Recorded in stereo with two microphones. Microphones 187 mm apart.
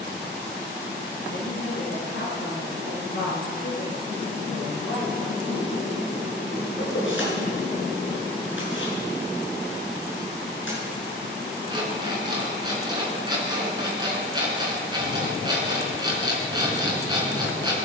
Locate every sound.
1.3 s a woman speaking: 85° left, 7.5 m; by 5.8 s 60° left (ahead or behind), 7.5 m
6.8 s keys jangling: 75° left (ahead or behind), 6.5 m
11.7 s an alarm clock: 20° right (ahead or behind), 4 m